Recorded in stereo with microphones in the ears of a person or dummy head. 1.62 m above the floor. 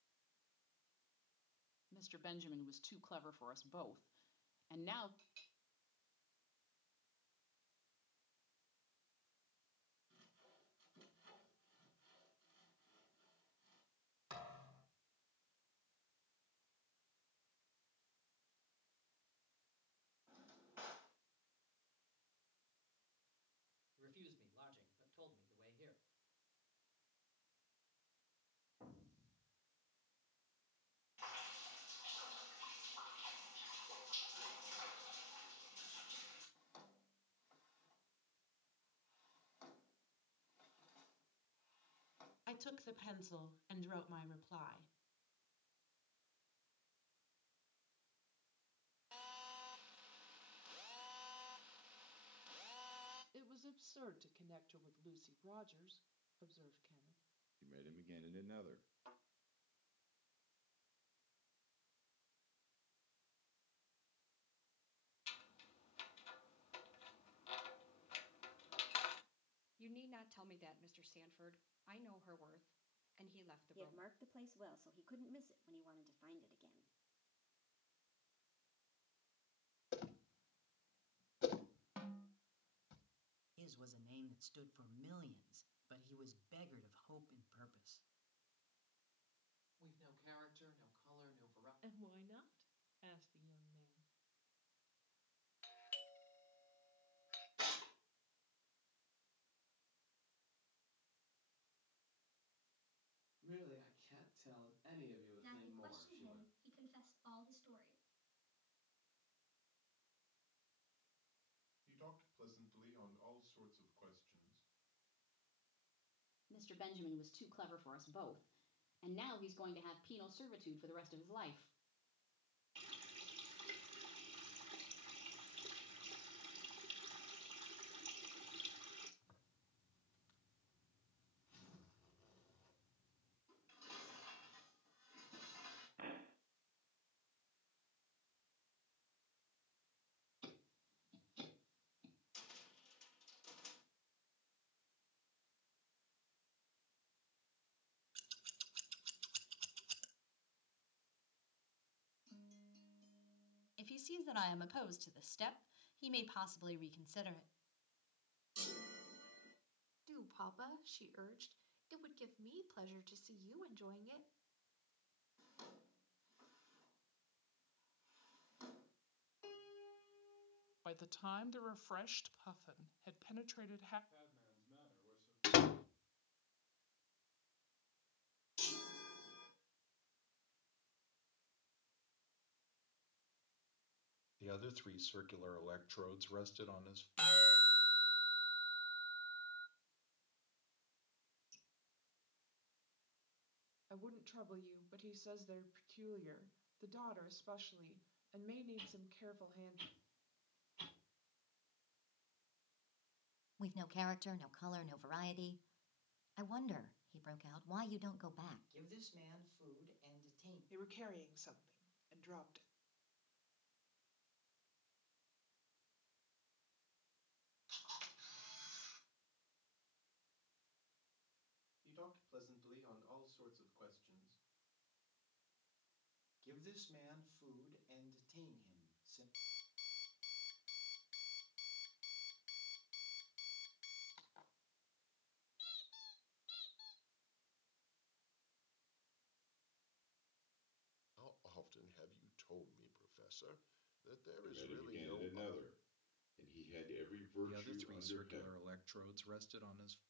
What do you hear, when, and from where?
1.9 s a woman speaking: 25° left (ahead or behind), 1.0 m
5.2 s a clink: 55° right (ahead or behind), 2.5 m
10.1 s sawing: 55° right (ahead or behind), 5.5 m
14.3 s a thud: 25° right (ahead or behind), 4 m
20.3 s a drawer: 10° right (ahead or behind), 2 m
24.0 s a man speaking: 45° right (ahead or behind), 3 m
28.8 s an explosion: 10° right (ahead or behind), 3 m
31.2 s dripping: 10° right (ahead or behind), 4.5 m
36.5 s a drawer: 15° left (ahead or behind), 2.5 m
42.5 s a woman speaking: 55° left (ahead or behind), 1.6 m
49.1 s a phone buzzing: centre (ahead or behind), 1.6 m
53.3 s a woman speaking: 25° right (ahead or behind), 1.3 m
57.6 s a man speaking: 45° right (ahead or behind), 0.6 m
59.0 s a thud: 35° right (ahead or behind), 7.5 m
65.3 s scissors: 35° left (ahead or behind), 0.7 m
69.8 s a woman speaking: 5° right (ahead or behind), 1.2 m
73.8 s a woman speaking: 20° right (ahead or behind), 0.6 m
79.9 s a whoosh: 45° left (ahead or behind), 0.9 m
82.0 s a snare drum: 5° right (ahead or behind), 3.5 m
83.6 s a man speaking: 75° right (ahead or behind), 1.0 m
89.8 s a woman speaking: 20° right (ahead or behind), 7.5 m
91.8 s a woman speaking: 35° right (ahead or behind), 1.2 m
95.6 s a doorbell: 20° left (ahead or behind), 1.1 m
97.6 s tearing paper: 20° right (ahead or behind), 4 m
103.4 s a man speaking: 30° right (ahead or behind), 4.5 m
105.4 s a woman speaking: 50° right (ahead or behind), 8 m
111.9 s a man speaking: 40° right (ahead or behind), 7 m
116.5 s a woman speaking: 35° left (ahead or behind), 1.2 m
122.8 s a running tap: 30° right (ahead or behind), 0.9 m
129.2 s a zipper: 15° left (ahead or behind), 3 m
133.5 s dishes clattering: 15° right (ahead or behind), 7.5 m
136.0 s a pop: 45° right (ahead or behind), 0.9 m
140.4 s ticking: 25° right (ahead or behind), 3 m
142.3 s a cupboard door: 10° left (ahead or behind), 2.0 m
148.2 s scissors: 30° right (ahead or behind), 0.5 m
152.3 s a guitar: 20° right (ahead or behind), 7 m
153.8 s a woman speaking: 75° left (ahead or behind), 1.0 m
158.6 s a chime: 50° right (ahead or behind), 6 m
160.1 s a woman speaking: 70° right (ahead or behind), 1.3 m
165.4 s a drawer: 10° right (ahead or behind), 6.5 m
169.4 s a piano: 20° left (ahead or behind), 2.5 m
170.8 s a woman speaking: 75° left (ahead or behind), 0.7 m
174.1 s a man speaking: 15° right (ahead or behind), 5.5 m
175.4 s a door slam: 50° left (ahead or behind), 0.5 m
178.6 s a chime: 20° left (ahead or behind), 4.5 m
184.4 s a man speaking: 45° left (ahead or behind), 1.5 m
187.2 s a bell: 5° left (ahead or behind), 0.5 m
191.5 s dripping: 50° right (ahead or behind), 8 m
193.9 s a woman speaking: 45° right (ahead or behind), 1.4 m
198.8 s a whoosh: 50° right (ahead or behind), 5 m
203.6 s a woman speaking: 55° left (ahead or behind), 0.7 m
208.7 s a man speaking: 40° right (ahead or behind), 6.5 m
210.7 s a woman speaking: 10° left (ahead or behind), 2.5 m
217.7 s a camera shutter: 35° right (ahead or behind), 7 m
221.8 s a man speaking: 25° right (ahead or behind), 8 m
226.4 s a man speaking: 10° right (ahead or behind), 4 m
229.3 s an alarm clock: 40° left (ahead or behind), 1.6 m
235.6 s a squeak: 35° left (ahead or behind), 0.6 m
241.2 s a man speaking: 65° left (ahead or behind), 1.0 m
244.4 s a man speaking: 45° left (ahead or behind), 4 m
247.4 s a man speaking: 65° right (ahead or behind), 0.9 m